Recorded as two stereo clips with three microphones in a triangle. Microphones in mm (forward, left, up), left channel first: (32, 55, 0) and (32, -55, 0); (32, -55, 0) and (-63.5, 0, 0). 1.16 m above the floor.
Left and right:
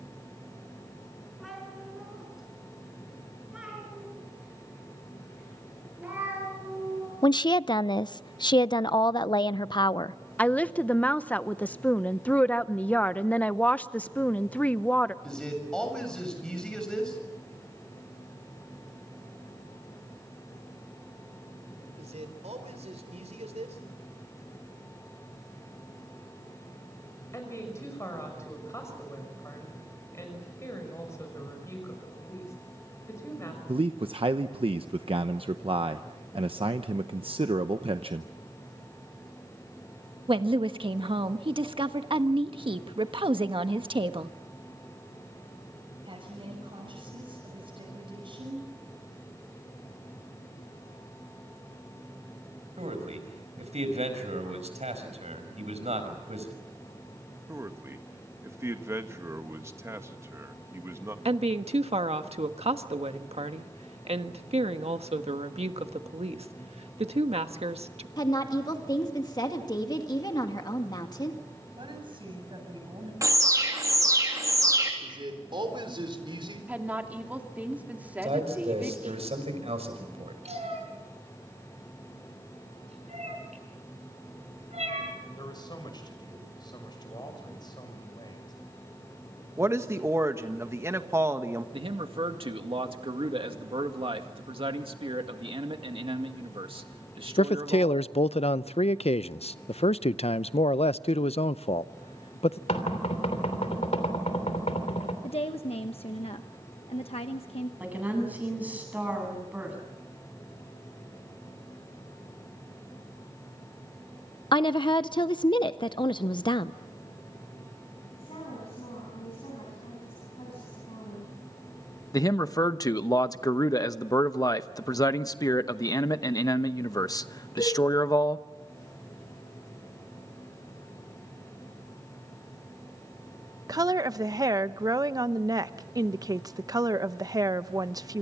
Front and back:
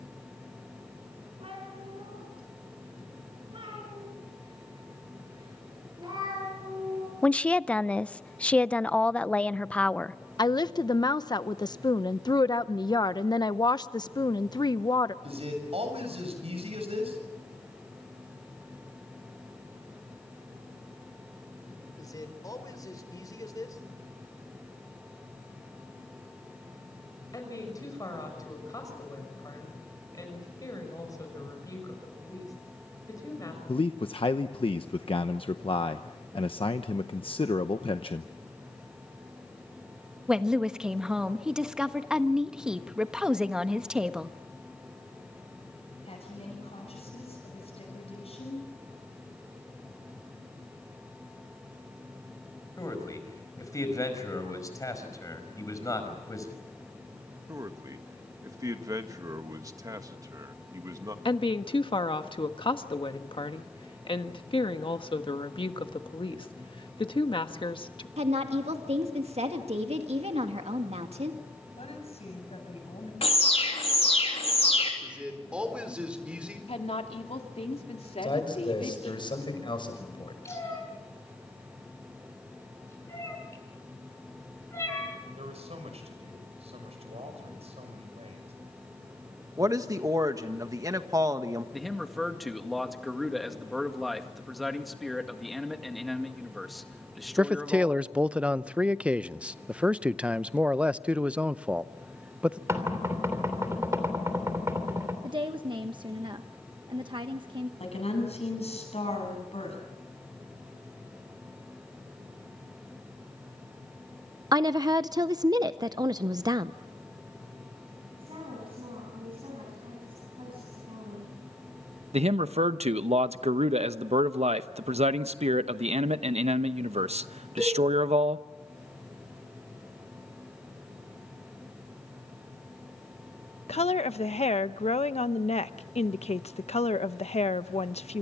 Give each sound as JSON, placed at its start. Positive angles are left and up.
{"t": 1.4, "sound": "a cat meowing", "azimuth_deg": 180, "distance_m": 6.5}
{"t": 7.2, "sound": "a woman speaking", "azimuth_deg": 45, "distance_m": 0.5}
{"t": 10.4, "sound": "a woman speaking", "azimuth_deg": 15, "distance_m": 0.7}
{"t": 15.2, "sound": "a man speaking", "azimuth_deg": 175, "distance_m": 7.0}
{"t": 22.0, "sound": "a man speaking", "azimuth_deg": -85, "distance_m": 3.5}
{"t": 27.3, "sound": "a woman speaking", "azimuth_deg": 25, "distance_m": 6.0}
{"t": 33.7, "sound": "a man speaking", "azimuth_deg": -60, "distance_m": 0.8}
{"t": 40.3, "sound": "a woman speaking", "azimuth_deg": -125, "distance_m": 1.2}
{"t": 46.0, "sound": "a woman speaking", "azimuth_deg": -50, "distance_m": 7.0}
{"t": 52.8, "sound": "a man speaking", "azimuth_deg": -90, "distance_m": 5.0}
{"t": 57.5, "sound": "a man speaking", "azimuth_deg": -155, "distance_m": 1.7}
{"t": 61.2, "sound": "a woman speaking", "azimuth_deg": -70, "distance_m": 1.4}
{"t": 68.2, "sound": "a woman speaking", "azimuth_deg": 140, "distance_m": 2.0}
{"t": 71.8, "sound": "a woman speaking", "azimuth_deg": -50, "distance_m": 9.0}
{"t": 73.2, "sound": "an alarm", "azimuth_deg": -35, "distance_m": 3.5}
{"t": 75.0, "sound": "a man speaking", "azimuth_deg": -130, "distance_m": 4.5}
{"t": 76.7, "sound": "a woman speaking", "azimuth_deg": -15, "distance_m": 2.5}
{"t": 78.2, "sound": "a man speaking", "azimuth_deg": -70, "distance_m": 6.0}
{"t": 80.4, "sound": "a cat meowing", "azimuth_deg": -95, "distance_m": 7.0}
{"t": 85.4, "sound": "a man speaking", "azimuth_deg": 140, "distance_m": 6.5}
{"t": 89.6, "sound": "a man speaking", "azimuth_deg": -155, "distance_m": 1.5}
{"t": 91.7, "sound": "a man speaking", "azimuth_deg": -120, "distance_m": 2.0}
{"t": 97.4, "sound": "a man speaking", "azimuth_deg": 70, "distance_m": 0.6}
{"t": 102.7, "sound": "knocking", "azimuth_deg": 85, "distance_m": 3.0}
{"t": 105.2, "sound": "a woman speaking", "azimuth_deg": 110, "distance_m": 1.0}
{"t": 107.8, "sound": "a woman speaking", "azimuth_deg": -15, "distance_m": 8.0}
{"t": 114.5, "sound": "a woman speaking", "azimuth_deg": 110, "distance_m": 0.5}
{"t": 118.2, "sound": "a woman speaking", "azimuth_deg": 120, "distance_m": 8.5}
{"t": 122.1, "sound": "a man speaking", "azimuth_deg": 145, "distance_m": 0.8}
{"t": 127.6, "sound": "a cowbell", "azimuth_deg": 50, "distance_m": 7.0}
{"t": 133.7, "sound": "a woman speaking", "azimuth_deg": -35, "distance_m": 0.7}